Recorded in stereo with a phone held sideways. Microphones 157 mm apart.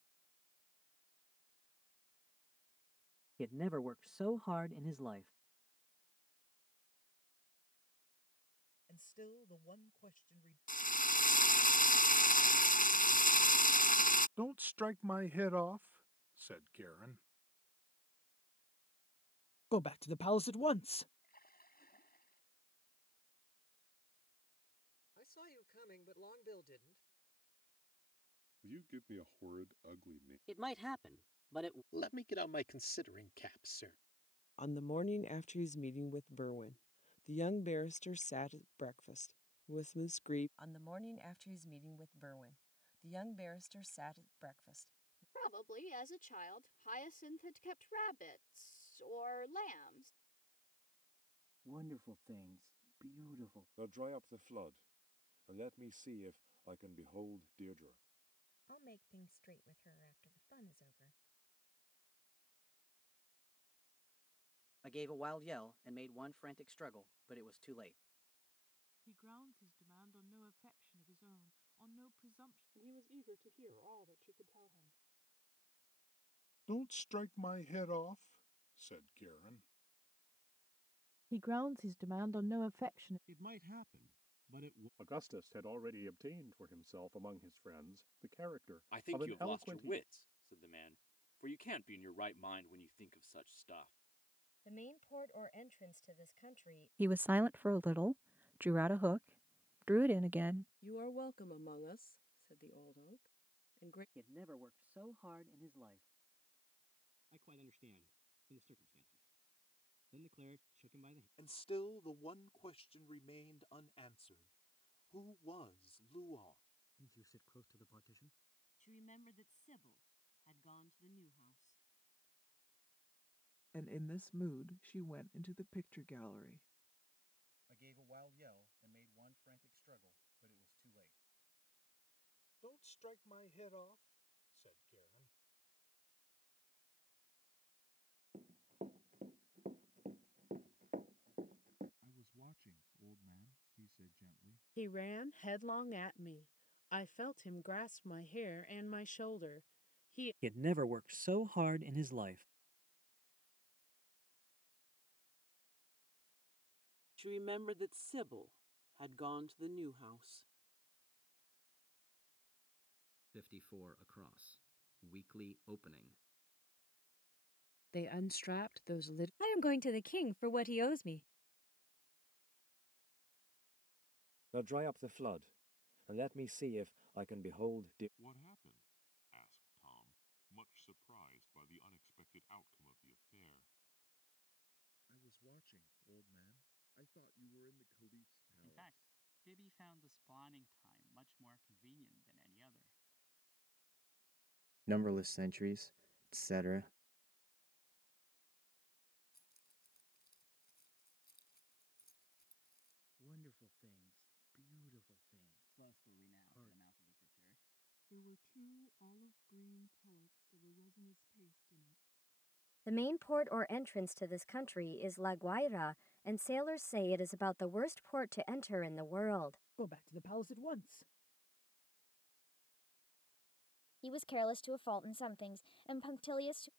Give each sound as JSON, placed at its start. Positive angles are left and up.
{"t": 3.4, "sound": "a man speaking", "side_deg": -5}
{"t": 8.9, "sound": "a man speaking", "side_deg": 60}
{"t": 10.7, "sound": "a drill", "side_deg": 60}
{"t": 14.4, "sound": "a man speaking", "side_deg": -10}
{"t": 19.7, "sound": "a man speaking", "side_deg": 40}
{"t": 21.2, "sound": "a splash", "side_deg": 70}
{"t": 25.2, "sound": "a man speaking", "side_deg": 85}
{"t": 28.6, "sound": "a man speaking", "side_deg": -80}
{"t": 30.5, "sound": "a man speaking", "side_deg": 0}
{"t": 31.9, "sound": "a man speaking", "side_deg": 70}
{"t": 34.6, "sound": "a woman speaking", "side_deg": 50}
{"t": 40.6, "sound": "a woman speaking", "side_deg": 0}
{"t": 45.4, "sound": "a woman speaking", "side_deg": 60}
{"t": 51.6, "sound": "a man speaking", "side_deg": -25}
{"t": 53.8, "sound": "a man speaking", "side_deg": -55}
{"t": 58.7, "sound": "a woman speaking", "side_deg": 80}
{"t": 64.8, "sound": "a man speaking", "side_deg": 5}
{"t": 69.1, "sound": "a woman speaking", "side_deg": -10}
{"t": 72.8, "sound": "a woman speaking", "side_deg": -50}
{"t": 76.7, "sound": "a man speaking", "side_deg": 50}
{"t": 81.3, "sound": "a woman speaking", "side_deg": -20}
{"t": 83.3, "sound": "a man speaking", "side_deg": -70}
{"t": 85.0, "sound": "a man speaking", "side_deg": -25}
{"t": 88.9, "sound": "a man speaking", "side_deg": 60}
{"t": 94.7, "sound": "a woman speaking", "side_deg": 55}
{"t": 97.0, "sound": "a woman speaking", "side_deg": -10}
{"t": 100.8, "sound": "a woman speaking", "side_deg": 70}
{"t": 104.2, "sound": "a man speaking", "side_deg": -10}
{"t": 107.3, "sound": "a man speaking", "side_deg": -45}
{"t": 111.4, "sound": "a man speaking", "side_deg": 40}
{"t": 117.0, "sound": "a man speaking", "side_deg": 20}
{"t": 118.8, "sound": "a woman speaking", "side_deg": 50}
{"t": 123.7, "sound": "a woman speaking", "side_deg": 10}
{"t": 127.7, "sound": "a man speaking", "side_deg": -80}
{"t": 132.6, "sound": "a man speaking", "side_deg": 45}
{"t": 138.3, "sound": "running footsteps", "side_deg": -45}
{"t": 142.0, "sound": "a man speaking", "side_deg": -90}
{"t": 144.8, "sound": "a woman speaking", "side_deg": 55}
{"t": 150.4, "sound": "a man speaking", "side_deg": -60}
{"t": 157.2, "sound": "a woman speaking", "side_deg": -40}
{"t": 163.3, "sound": "a man speaking", "side_deg": -10}
{"t": 167.9, "sound": "a woman speaking", "side_deg": 75}
{"t": 169.4, "sound": "a woman speaking", "side_deg": 60}
{"t": 174.5, "sound": "a man speaking", "side_deg": -55}
{"t": 178.2, "sound": "a man speaking", "side_deg": 45}
{"t": 185.1, "sound": "a man speaking", "side_deg": 75}
{"t": 186.9, "sound": "a man speaking", "side_deg": 85}
{"t": 188.6, "sound": "a man speaking", "side_deg": -5}
{"t": 194.9, "sound": "a man speaking", "side_deg": -70}
{"t": 199.3, "sound": "keys jangling", "side_deg": 80}
{"t": 203.2, "sound": "a man speaking", "side_deg": 10}
{"t": 205.8, "sound": "a man speaking", "side_deg": 75}
{"t": 208.1, "sound": "a woman speaking", "side_deg": 60}
{"t": 212.9, "sound": "a woman speaking", "side_deg": 15}
{"t": 219.8, "sound": "a man speaking", "side_deg": 60}
{"t": 224.0, "sound": "a woman speaking", "side_deg": 35}